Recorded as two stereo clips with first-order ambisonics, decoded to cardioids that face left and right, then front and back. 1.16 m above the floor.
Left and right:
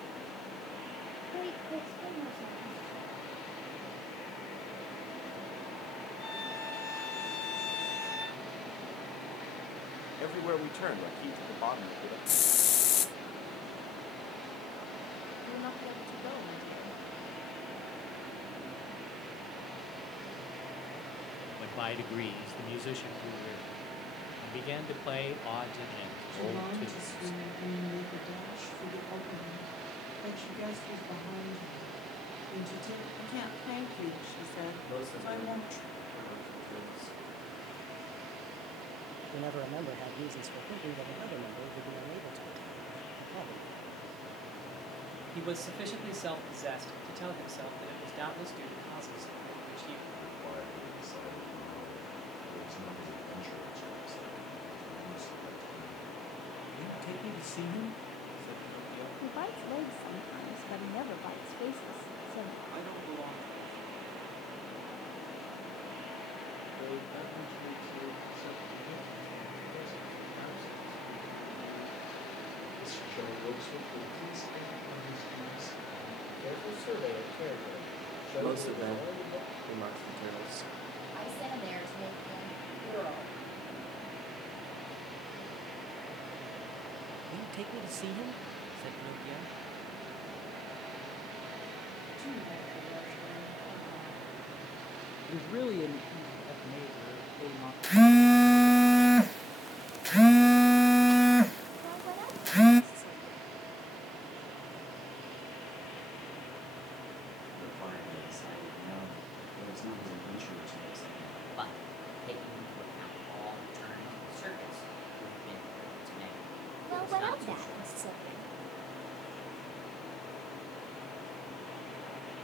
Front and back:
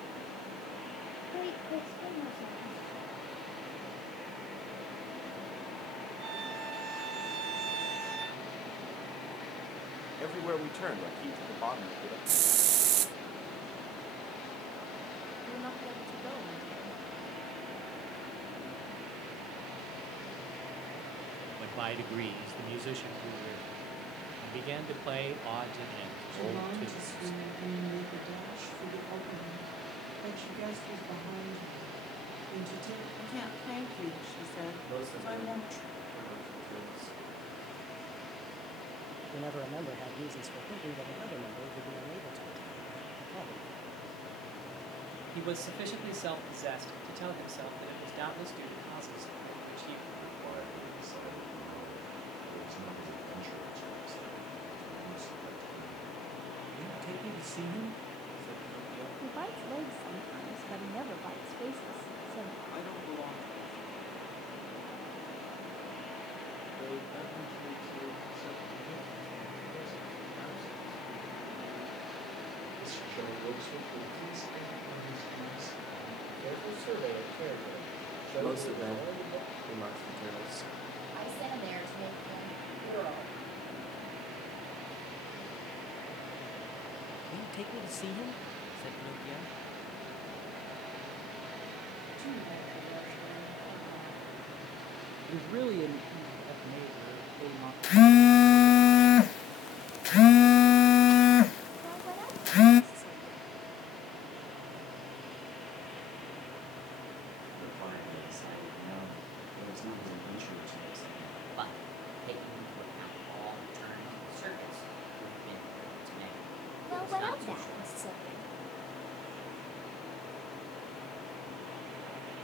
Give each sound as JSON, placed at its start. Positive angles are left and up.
{"t": 1.3, "sound": "a woman speaking", "azimuth_deg": 45, "distance_m": 0.5}
{"t": 6.2, "sound": "a violin", "azimuth_deg": 145, "distance_m": 3.5}
{"t": 10.2, "sound": "a man speaking", "azimuth_deg": 75, "distance_m": 1.3}
{"t": 12.3, "sound": "a hiss", "azimuth_deg": 140, "distance_m": 0.8}
{"t": 15.4, "sound": "a woman speaking", "azimuth_deg": 90, "distance_m": 1.1}
{"t": 21.6, "sound": "a man speaking", "azimuth_deg": 135, "distance_m": 1.1}
{"t": 26.3, "sound": "a woman speaking", "azimuth_deg": 165, "distance_m": 4.0}
{"t": 33.2, "sound": "a woman speaking", "azimuth_deg": 70, "distance_m": 2.0}
{"t": 34.9, "sound": "a man speaking", "azimuth_deg": 150, "distance_m": 4.0}
{"t": 39.3, "sound": "a man speaking", "azimuth_deg": -100, "distance_m": 0.8}
{"t": 45.3, "sound": "a man speaking", "azimuth_deg": -160, "distance_m": 2.0}
{"t": 50.1, "sound": "a man speaking", "azimuth_deg": 155, "distance_m": 5.0}
{"t": 56.8, "sound": "a man speaking", "azimuth_deg": 110, "distance_m": 1.7}
{"t": 59.2, "sound": "a woman speaking", "azimuth_deg": 105, "distance_m": 0.5}
{"t": 62.7, "sound": "a man speaking", "azimuth_deg": -40, "distance_m": 3.0}
{"t": 66.8, "sound": "a man speaking", "azimuth_deg": 70, "distance_m": 1.8}
{"t": 72.8, "sound": "a man speaking", "azimuth_deg": 145, "distance_m": 5.5}
{"t": 76.2, "sound": "a man speaking", "azimuth_deg": 145, "distance_m": 6.5}
{"t": 78.4, "sound": "a man speaking", "azimuth_deg": -105, "distance_m": 1.6}
{"t": 81.1, "sound": "a woman speaking", "azimuth_deg": -175, "distance_m": 5.0}
{"t": 87.3, "sound": "a man speaking", "azimuth_deg": -55, "distance_m": 0.6}
{"t": 92.2, "sound": "a woman speaking", "azimuth_deg": 175, "distance_m": 3.5}
{"t": 95.3, "sound": "a woman speaking", "azimuth_deg": 155, "distance_m": 0.6}
{"t": 97.8, "sound": "a phone buzzing", "azimuth_deg": 0, "distance_m": 0.5}
{"t": 101.8, "sound": "a woman speaking", "azimuth_deg": -100, "distance_m": 1.1}
{"t": 107.5, "sound": "a man speaking", "azimuth_deg": 180, "distance_m": 8.5}
{"t": 111.6, "sound": "a man speaking", "azimuth_deg": 165, "distance_m": 4.0}
{"t": 116.9, "sound": "a woman speaking", "azimuth_deg": -85, "distance_m": 1.3}